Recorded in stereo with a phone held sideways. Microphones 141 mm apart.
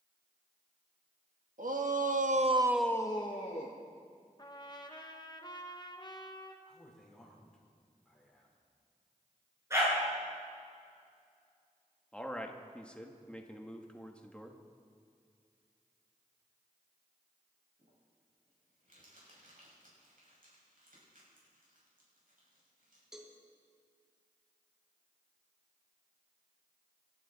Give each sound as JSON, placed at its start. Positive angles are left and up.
{"t": 1.6, "sound": "a shout", "side_deg": -65, "distance_m": 1.8}
{"t": 4.4, "sound": "a trumpet", "side_deg": 30, "distance_m": 1.2}
{"t": 6.7, "sound": "a man speaking", "side_deg": 5, "distance_m": 4.0}
{"t": 9.7, "sound": "a dog barking", "side_deg": -20, "distance_m": 5.0}
{"t": 12.1, "sound": "a man speaking", "side_deg": 5, "distance_m": 1.5}
{"t": 17.8, "sound": "crumpling", "side_deg": -70, "distance_m": 6.0}
{"t": 23.1, "sound": "a cowbell", "side_deg": -5, "distance_m": 2.0}